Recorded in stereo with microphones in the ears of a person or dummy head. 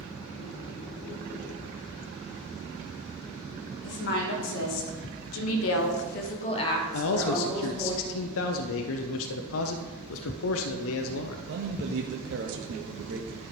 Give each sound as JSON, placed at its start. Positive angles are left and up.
{"t": 3.8, "sound": "a woman speaking", "side_deg": 55, "distance_m": 2.5}
{"t": 6.9, "sound": "a man speaking", "side_deg": 75, "distance_m": 0.6}
{"t": 11.5, "sound": "a man speaking", "side_deg": -70, "distance_m": 0.9}